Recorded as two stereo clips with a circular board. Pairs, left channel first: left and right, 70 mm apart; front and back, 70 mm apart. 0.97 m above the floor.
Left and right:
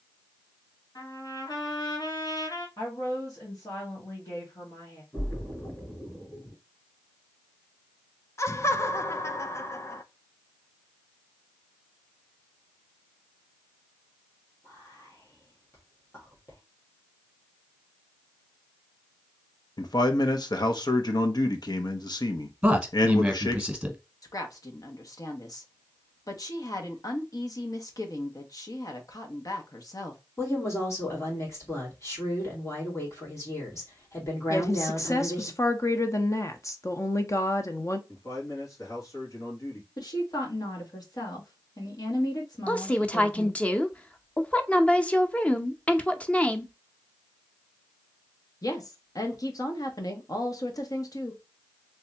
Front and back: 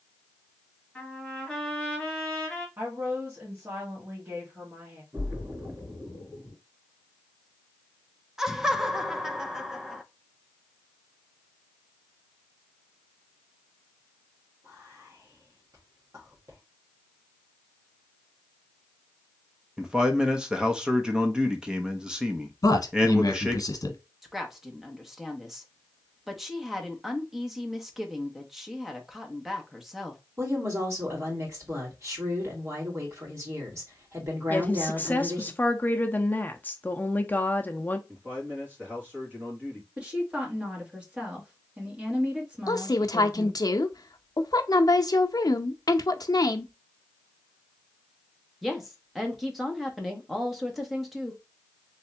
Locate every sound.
0.9 s a trumpet: 85° left, 2 m
2.8 s a woman speaking: 120° left, 1.8 m
5.1 s a splash: 140° left, 3 m
8.4 s laughter: 100° left, 0.5 m
14.6 s whispering: 145° left, 1.6 m
19.8 s a man speaking: 100° left, 0.7 m
22.6 s a man speaking: 15° right, 1.2 m
24.2 s a woman speaking: 95° left, 1.0 m
30.4 s a woman speaking: 135° left, 2.5 m
34.5 s a woman speaking: 60° left, 0.8 m
38.1 s a man speaking: 120° left, 2 m
40.0 s a woman speaking: 105° left, 1.8 m
42.7 s a woman speaking: 20° left, 0.7 m
48.6 s a woman speaking: 90° left, 1.2 m